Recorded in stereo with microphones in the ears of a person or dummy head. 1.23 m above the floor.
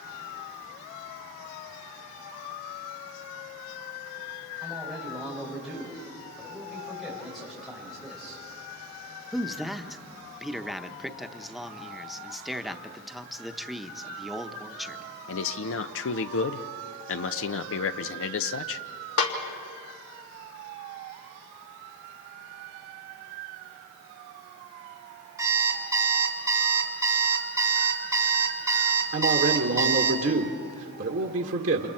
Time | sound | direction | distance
4.6 | a man speaking | centre (ahead or behind) | 6.5 m
9.3 | a man speaking | centre (ahead or behind) | 0.9 m
15.3 | a man speaking | 70° left (ahead or behind) | 0.9 m
19.2 | a snare drum | 85° left | 2.5 m
25.4 | an alarm clock | 15° right (ahead or behind) | 1.8 m
29.1 | a man speaking | 65° right (ahead or behind) | 1.7 m